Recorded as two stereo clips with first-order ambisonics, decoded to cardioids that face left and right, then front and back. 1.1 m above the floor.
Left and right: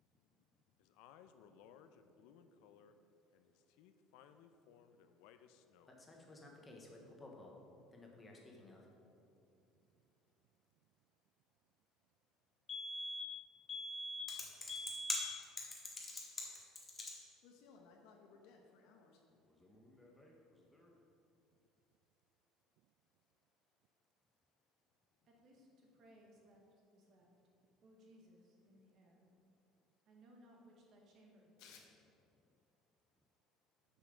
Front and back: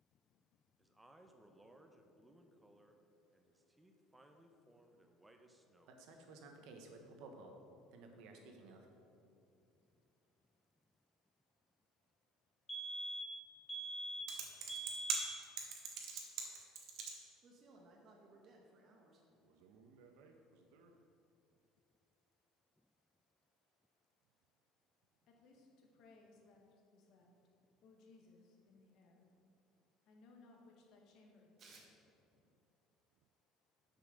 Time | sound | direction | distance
0.8 | a man speaking | 100° left | 0.6 m
5.9 | a man speaking | 170° left | 1.1 m
12.7 | a fire alarm | 70° left | 1.0 m
14.3 | typing on a keyboard | 165° left | 1.1 m
17.4 | a woman speaking | 120° left | 0.8 m
19.4 | a man speaking | 175° left | 0.6 m
25.3 | a woman speaking | 40° right | 1.3 m
31.6 | tearing paper | 120° left | 1.0 m